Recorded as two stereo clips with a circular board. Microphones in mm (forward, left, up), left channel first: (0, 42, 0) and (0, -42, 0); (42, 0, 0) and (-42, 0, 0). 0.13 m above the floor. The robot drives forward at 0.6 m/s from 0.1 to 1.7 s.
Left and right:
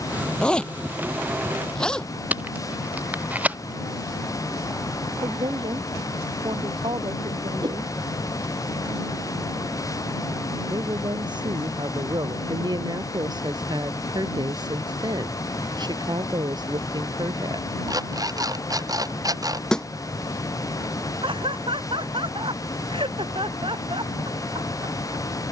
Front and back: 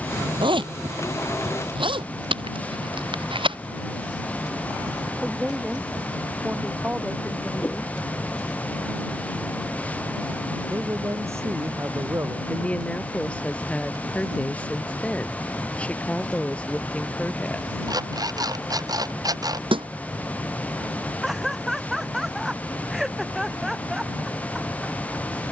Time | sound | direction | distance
0.4 | a zipper | 170° left | ?
2.3 | tape being pulled | 160° right | ?
5.2 | a woman speaking | 100° right | ?
7.6 | a whoosh | 65° right | ?
10.7 | a man speaking | 120° right | ?
12.5 | a woman speaking | 75° right | ?
17.9 | an alarm clock | 135° right | ?
19.7 | a snare drum | 170° left | ?
21.2 | laughter | 95° right | ?